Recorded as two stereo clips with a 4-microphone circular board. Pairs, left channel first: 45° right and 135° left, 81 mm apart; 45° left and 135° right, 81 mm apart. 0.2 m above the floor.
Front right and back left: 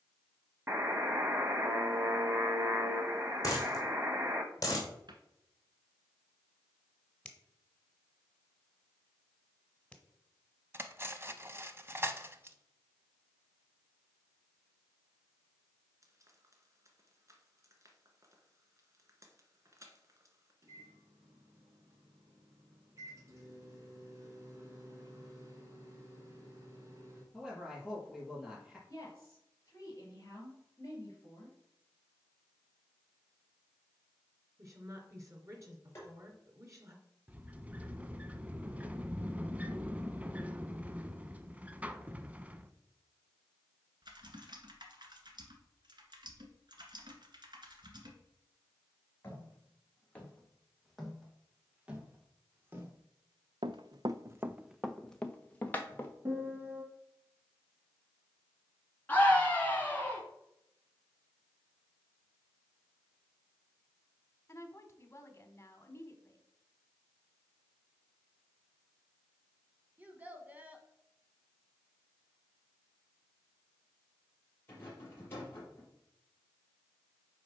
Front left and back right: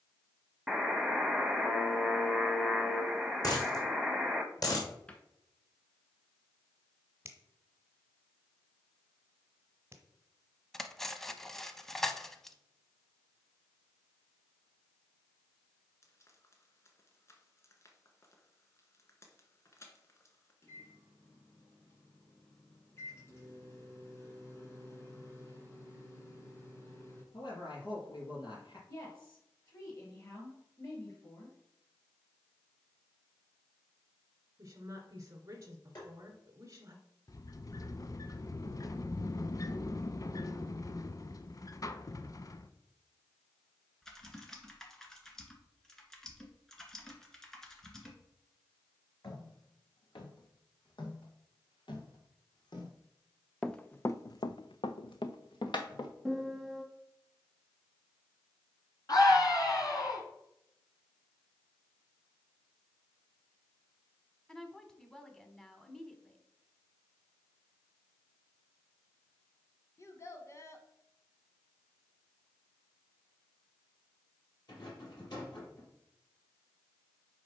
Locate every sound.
0.7 s a buzzer: 145° left, 1.0 m
3.4 s a dropped coin: 5° left, 3 m
5.1 s a cupboard door: 120° left, 1.1 m
7.2 s a finger snap: 115° right, 1.2 m
10.7 s cutlery clinking: 125° left, 0.7 m
16.0 s frying: 95° left, 1.7 m
20.6 s a microwave: 95° left, 2.5 m
27.3 s a man speaking: 45° left, 3.5 m
28.9 s a woman speaking: 5° left, 4.5 m
34.6 s a woman speaking: straight behind, 2.5 m
36.0 s tapping: 10° left, 4.5 m
37.3 s a sliding door: 70° left, 0.6 m
44.0 s typing on a keyboard: 130° left, 1.7 m
49.2 s footsteps: 15° left, 3 m; by 52.9 s 75° left, 3 m
53.6 s running footsteps: 125° left, 0.8 m; by 56.1 s 20° left, 1.7 m
56.2 s a piano: 135° left, 1.1 m
59.1 s a scream: 20° left, 2.5 m
64.5 s a woman speaking: 30° right, 1.2 m
70.0 s a child speaking: 75° left, 1.3 m
74.7 s a rattle: 15° left, 4.5 m